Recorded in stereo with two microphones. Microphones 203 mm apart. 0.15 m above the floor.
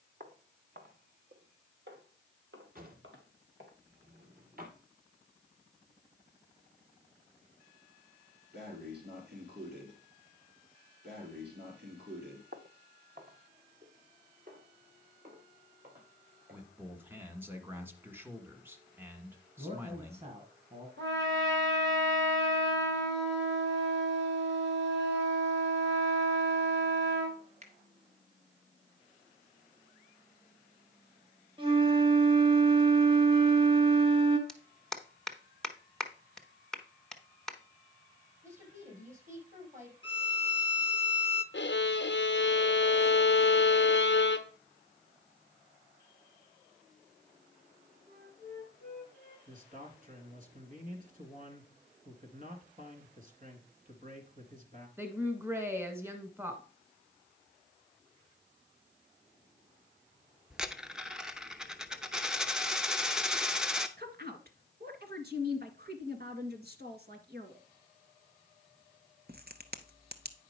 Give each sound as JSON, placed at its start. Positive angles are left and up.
{"t": 0.2, "sound": "footsteps", "side_deg": -45, "distance_m": 1.8}
{"t": 2.8, "sound": "a drawer", "side_deg": -50, "distance_m": 2.5}
{"t": 8.5, "sound": "breathing", "side_deg": -60, "distance_m": 3.0}
{"t": 12.5, "sound": "footsteps", "side_deg": -55, "distance_m": 1.1}
{"t": 16.5, "sound": "a man speaking", "side_deg": -10, "distance_m": 1.4}
{"t": 19.6, "sound": "a man speaking", "side_deg": -30, "distance_m": 3.5}
{"t": 21.0, "sound": "a trumpet", "side_deg": -70, "distance_m": 3.0}
{"t": 27.6, "sound": "a finger snap", "side_deg": -35, "distance_m": 1.6}
{"t": 31.6, "sound": "a flute", "side_deg": -30, "distance_m": 1.7}
{"t": 34.5, "sound": "a clap", "side_deg": 5, "distance_m": 1.0}
{"t": 38.4, "sound": "a woman speaking", "side_deg": -40, "distance_m": 4.5}
{"t": 40.0, "sound": "a violin", "side_deg": 25, "distance_m": 0.7}
{"t": 41.5, "sound": "a violin", "side_deg": 75, "distance_m": 0.7}
{"t": 48.1, "sound": "a flute", "side_deg": -50, "distance_m": 3.0}
{"t": 49.5, "sound": "a man speaking", "side_deg": -45, "distance_m": 2.0}
{"t": 55.0, "sound": "a woman speaking", "side_deg": -15, "distance_m": 1.6}
{"t": 60.5, "sound": "a dropped coin", "side_deg": -5, "distance_m": 0.7}
{"t": 64.0, "sound": "a woman speaking", "side_deg": -55, "distance_m": 1.8}
{"t": 69.3, "sound": "a crack", "side_deg": -55, "distance_m": 0.8}